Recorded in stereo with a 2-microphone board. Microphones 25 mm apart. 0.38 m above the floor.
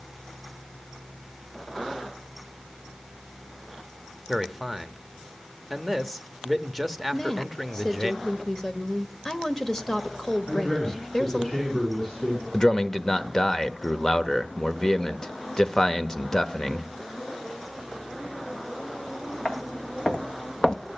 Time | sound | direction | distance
4.3 | a man speaking | centre (ahead or behind) | 0.8 m
7.1 | a woman speaking | 20° left (ahead or behind) | 1.1 m
10.5 | a man speaking | 20° left (ahead or behind) | 5.5 m
12.5 | a man speaking | 20° left (ahead or behind) | 0.9 m
19.4 | footsteps | 40° left (ahead or behind) | 2 m